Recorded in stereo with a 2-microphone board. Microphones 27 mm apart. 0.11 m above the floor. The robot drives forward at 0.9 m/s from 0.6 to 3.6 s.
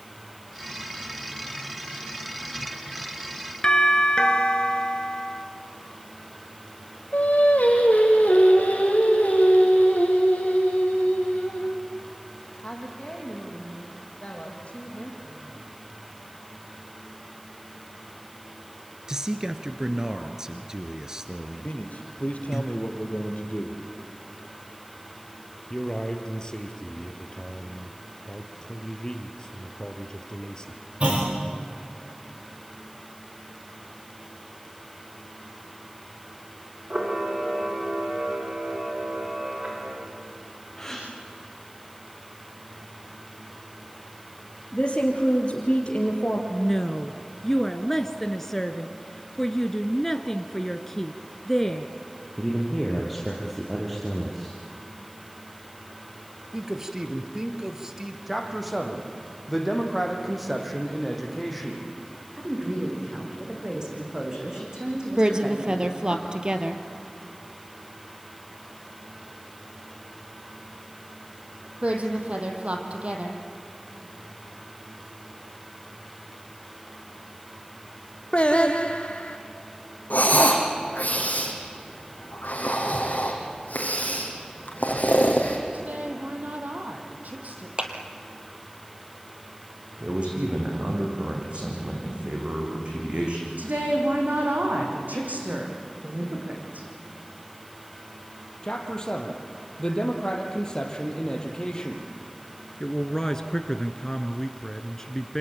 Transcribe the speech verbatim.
To seek after Bernard, said Julius slowly. Phoenix, please tell me what we're going to do. He arrived in safety at the time about twenty leagues from the cottage of De Lacy. This includes wheat in the form. No, you are less than a servant, for you do nothing for your keep. There. But even here, I was struck with the utter stillness. Think of Stephen, think of Steve. Chapter seven, The Democratic Conception in Education. Having greeted the Count with a praise composure, she turned to Birds of a feather flocked together. Birds of a feather flocked together. There was even an undercurrent of sentiment in favor of repudiation. Say, why not I, the trickster, the hypocrite? Chapter seven, The Democratic Conception in Education. It will rise quicker than common wheat bread and should be baked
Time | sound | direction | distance
3.6 | a doorbell | 30° left (ahead or behind) | 1.9 m
7.1 | singing | 75° left (ahead or behind) | 3.5 m
12.6 | a woman speaking | 45° left (ahead or behind) | 5.5 m
19.1 | a man speaking | 20° right (ahead or behind) | 1.5 m
21.6 | a man speaking | 55° left (ahead or behind) | 3 m
25.7 | a man speaking | 30° left (ahead or behind) | 2.5 m
31.0 | a clunk | 40° right (ahead or behind) | 5.5 m
36.9 | a camera shutter | 35° right (ahead or behind) | 6 m
40.8 | a gasp | 15° left (ahead or behind) | 9.5 m
44.7 | a woman speaking | 45° left (ahead or behind) | 3 m
46.5 | a woman speaking | 10° left (ahead or behind) | 1.1 m
52.4 | a man speaking | centre (ahead or behind) | 3 m
56.5 | a man speaking | 20° right (ahead or behind) | 2 m
58.3 | a man speaking | 5° right (ahead or behind) | 4 m
62.4 | a woman speaking | 25° right (ahead or behind) | 6.5 m
65.2 | a woman speaking | 30° right (ahead or behind) | 2 m
71.8 | a woman speaking | 50° right (ahead or behind) | 3.5 m
78.3 | singing | 40° left (ahead or behind) | 1.7 m
80.1 | breathing | 70° left (ahead or behind) | 4 m
85.7 | a woman speaking | 70° right (ahead or behind) | 3.5 m
87.8 | a clap | 35° right (ahead or behind) | 2 m
90.0 | a man speaking | 45° right (ahead or behind) | 6.5 m
93.6 | a woman speaking | 70° right (ahead or behind) | 6 m
98.6 | a man speaking | 25° left (ahead or behind) | 2.5 m
102.8 | a man speaking | 20° left (ahead or behind) | 1.1 m